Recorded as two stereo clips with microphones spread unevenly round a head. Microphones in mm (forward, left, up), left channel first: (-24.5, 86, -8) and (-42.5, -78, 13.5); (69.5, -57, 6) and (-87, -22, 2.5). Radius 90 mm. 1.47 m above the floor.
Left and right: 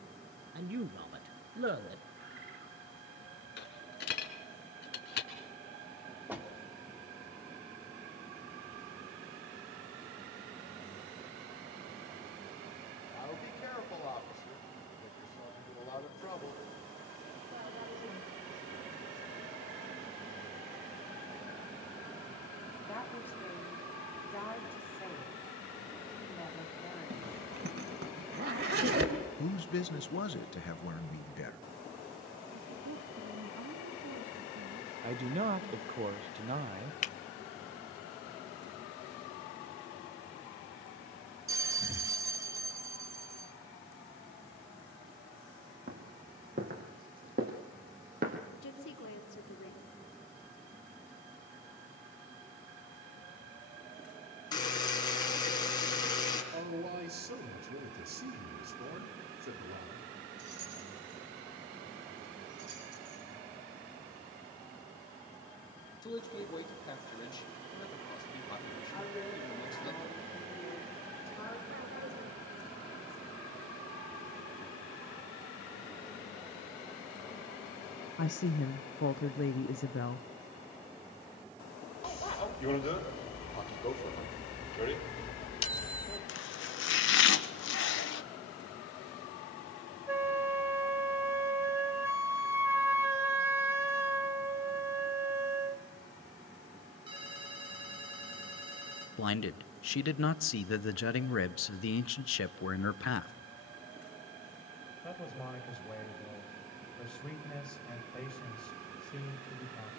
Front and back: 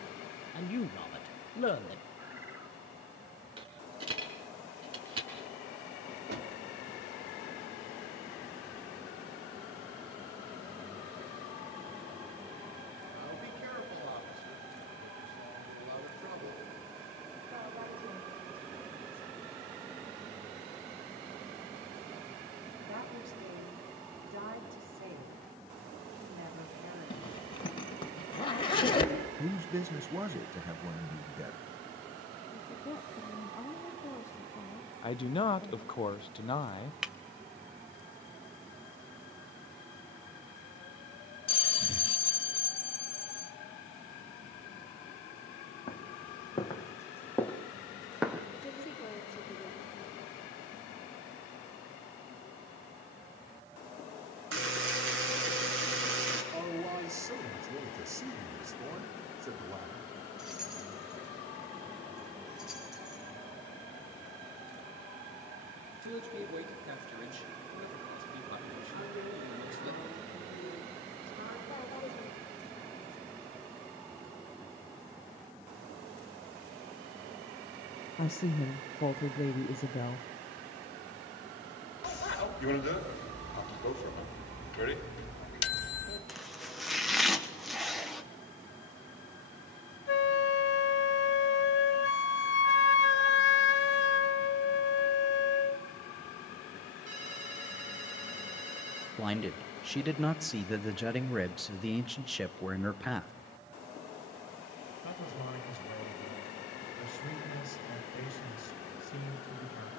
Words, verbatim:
And you know it. Learn it. I'll be careful, officer. Get yourself into a lot of trouble. Well, that is one of the that which they died to save never perished. Whose business was it to have learned you better? I do not, of course, deny. Dixie glanced at the ring. Oh, why, so much really to see you, Miss Thorne, said the latter. Tillage gave way to pasturage, however cause of depopulation. A ring, mostly. Um, you. Uh, well, that is one of the things to come, isn't it? I see him, faltered Lady Isabel. Oh, you want to do it? I'll just go for it then. Ready? Blinded, she did not see that the jutting ribs of the ancient ship were in her path. That was life as well again. Her sweetness and patience seemed to depart.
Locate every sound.
0.6 s a man speaking: 55° right, 0.6 m
2.2 s a bird: 120° right, 4.5 m
3.6 s a dropped coin: 105° left, 3 m
6.3 s a door slam: 175° right, 2.5 m
13.1 s a man speaking: 155° left, 5.5 m
17.5 s a woman speaking: 135° right, 7.5 m
22.8 s a woman speaking: 165° left, 4 m
27.1 s a zipper: 70° right, 3 m
29.4 s a man speaking: 90° left, 1.2 m
32.5 s a woman speaking: 85° right, 1.1 m
35.0 s a man speaking: 65° right, 0.5 m
37.0 s breaking glass: 80° left, 0.6 m
41.5 s a bell: 45° right, 1.0 m
45.9 s footsteps: 65° right, 3 m; by 48.4 s 110° right, 2.5 m
48.5 s a woman speaking: 70° left, 4 m
54.5 s a buzzer: 150° left, 5.5 m
56.5 s a man speaking: 120° right, 3 m
60.4 s keys jangling: 105° right, 7 m
66.0 s a man speaking: 150° left, 3.5 m
68.9 s a woman speaking: 160° left, 9 m
71.7 s a woman speaking: 75° right, 5 m
78.2 s a woman speaking: 50° left, 0.5 m
82.0 s a bicycle bell: 20° left, 2 m
86.3 s chopping: 80° left, 1.2 m
90.1 s a flute: 15° right, 1.1 m
97.1 s a ringtone: 155° right, 8 m
99.2 s a man speaking: 80° left, 0.8 m
105.0 s a man speaking: 5° right, 2 m